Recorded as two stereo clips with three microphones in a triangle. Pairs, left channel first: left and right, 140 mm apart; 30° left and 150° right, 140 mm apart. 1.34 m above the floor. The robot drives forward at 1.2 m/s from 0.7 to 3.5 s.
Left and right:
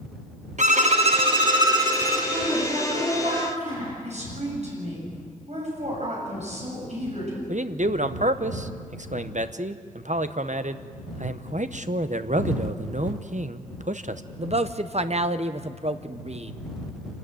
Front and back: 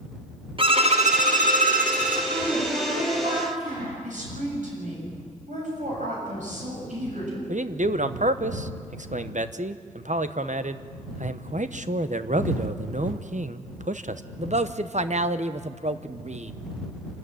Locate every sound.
0.6 s a violin: 105° right, 1.0 m; by 2.2 s 160° right, 2.5 m
2.3 s a woman speaking: 120° right, 9 m; by 3.9 s 130° right, 9.5 m
4.0 s a woman speaking: 125° right, 7.5 m
7.5 s a man speaking: 120° right, 0.9 m
14.4 s a man speaking: 125° right, 0.9 m